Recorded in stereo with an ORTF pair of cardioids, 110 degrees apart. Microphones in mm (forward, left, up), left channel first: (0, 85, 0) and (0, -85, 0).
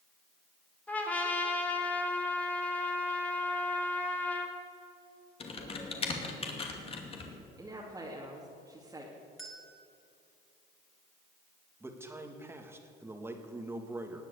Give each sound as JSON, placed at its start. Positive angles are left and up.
{"t": 0.9, "sound": "a trumpet", "azimuth_deg": 10, "distance_m": 2.5}
{"t": 5.4, "sound": "typing on a keyboard", "azimuth_deg": 35, "distance_m": 2.5}
{"t": 7.6, "sound": "a woman speaking", "azimuth_deg": -20, "distance_m": 2.5}
{"t": 9.4, "sound": "a bell", "azimuth_deg": 0, "distance_m": 3.0}
{"t": 11.8, "sound": "a man speaking", "azimuth_deg": -15, "distance_m": 2.0}